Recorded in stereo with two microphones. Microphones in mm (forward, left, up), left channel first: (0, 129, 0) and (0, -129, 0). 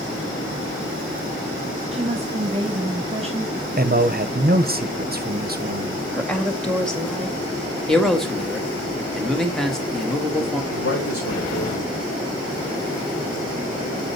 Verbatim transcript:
She must have conveyed an impression. M O had no secrets from this woman. Her out-of-doors life. He arose from the earth, and moving past the immovable form of this room,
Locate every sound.
1.9 s a woman speaking: 25° right (ahead or behind), 1.8 m
3.8 s a man speaking: 40° right (ahead or behind), 0.9 m
6.1 s a woman speaking: 5° left (ahead or behind), 1.9 m
7.9 s a man speaking: centre (ahead or behind), 1.6 m
10.7 s a man speaking: 65° left (ahead or behind), 3.5 m